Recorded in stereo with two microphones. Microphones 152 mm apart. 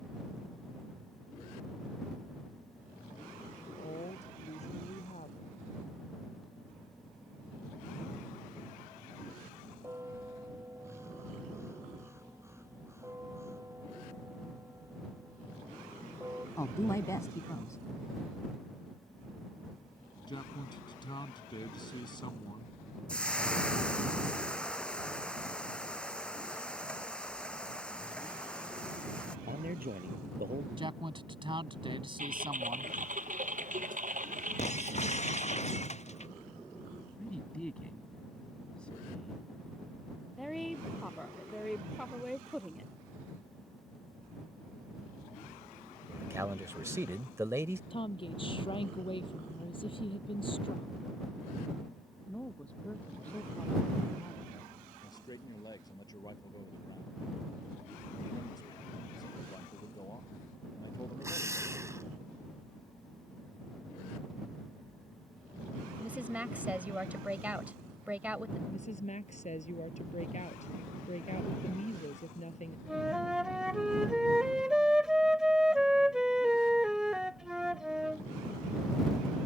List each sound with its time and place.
3.7 s a woman speaking: 50° left (ahead or behind); by 5.5 s 45° left (ahead or behind)
9.8 s a bell: 20° right (ahead or behind)
16.6 s a woman speaking: 20° left (ahead or behind)
20.3 s a man speaking: 30° left (ahead or behind)
23.1 s frying: 5° left (ahead or behind)
29.5 s a man speaking: 75° right (ahead or behind)
30.8 s a man speaking: 35° right (ahead or behind)
32.2 s typing on a keyboard: 60° right (ahead or behind)
34.6 s breaking glass: 45° left (ahead or behind)
37.2 s a man speaking: 5° left (ahead or behind)
40.4 s a woman speaking: centre (ahead or behind)
46.1 s a man speaking: 20° right (ahead or behind)
47.9 s a woman speaking: 35° left (ahead or behind)
52.3 s a woman speaking: 10° left (ahead or behind)
55.0 s a man speaking: 25° left (ahead or behind)
61.2 s a drill: 20° right (ahead or behind)
66.0 s a woman speaking: 10° right (ahead or behind)
68.7 s a woman speaking: 50° left (ahead or behind)
72.9 s a flute: 5° right (ahead or behind)